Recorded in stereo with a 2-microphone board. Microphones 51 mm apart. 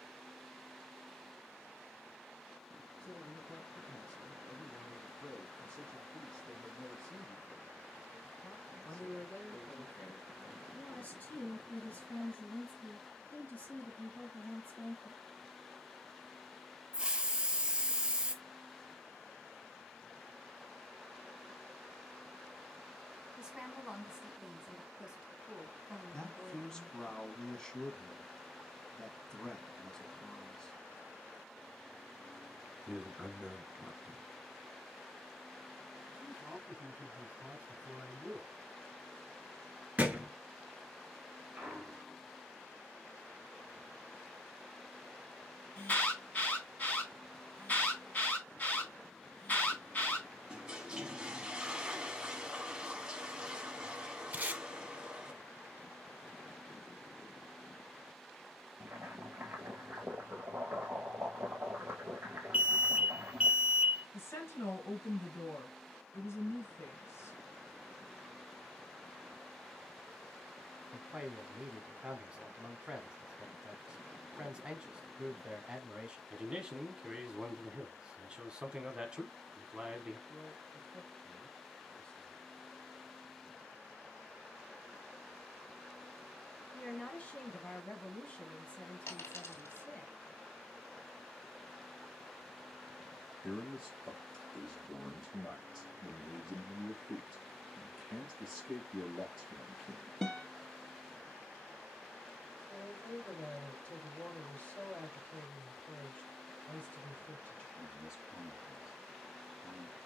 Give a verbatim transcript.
So in the castle, everyone was afraid, and such a beast they had never seen before. On the way there, Ross, too, with his friends immensely, came to see the people of the night's banquet. He scrambled along the steep banks and got closer to the pool. That fierce growl reassured him that threat was upon us. He is an unknown partner. I talked with him for months before I knew it. Sentinel opened the door. It was a new face. The Quayle immediately found himself among friends and spectators. Friends anxious to prove their admiration. Every nation carries one to the hills and shows something of that truth. The flag be We are not ashamed of our revolution in seventeen seventy-six. Hearing this thought is born tonight, when leading in your feet, and can't escape your lot, young king. I agree with that until the water was so agitated and purged, ice to be inflicted. You must promise.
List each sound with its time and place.
3.0 s a man speaking: 20° left (ahead or behind), 1.1 m
8.8 s a man speaking: 55° left (ahead or behind), 1.9 m
10.7 s a woman speaking: 30° left (ahead or behind), 1.5 m
16.9 s a hiss: 15° right (ahead or behind), 0.6 m
23.4 s a woman speaking: 15° right (ahead or behind), 1.4 m
26.1 s a man speaking: 15° left (ahead or behind), 1.2 m
32.9 s a man speaking: 15° right (ahead or behind), 2.5 m
36.1 s a man speaking: 20° right (ahead or behind), 1.8 m
40.0 s a thud: 30° right (ahead or behind), 1.0 m
41.6 s a clunk: 35° right (ahead or behind), 1.4 m
45.8 s an alarm: 30° left (ahead or behind), 2.5 m
50.5 s a toilet flushing: 20° right (ahead or behind), 0.9 m
54.3 s tape being pulled: 30° right (ahead or behind), 1.0 m
58.8 s boiling: 45° right (ahead or behind), 0.9 m
62.5 s an alarm: 25° right (ahead or behind), 0.9 m
64.1 s a woman speaking: 55° left (ahead or behind), 2.0 m
70.9 s a man speaking: 20° right (ahead or behind), 1.1 m
76.3 s a man speaking: 20° right (ahead or behind), 1.0 m
80.3 s a man speaking: 20° left (ahead or behind), 1.6 m
86.7 s a woman speaking: 25° left (ahead or behind), 1.5 m
89.1 s a dropped coin: 55° left (ahead or behind), 1.9 m
93.4 s a man speaking: centre (ahead or behind), 3 m
100.2 s a guitar: 10° left (ahead or behind), 0.9 m
102.7 s a woman speaking: 20° left (ahead or behind), 3.5 m
107.8 s a man speaking: 10° right (ahead or behind), 3.5 m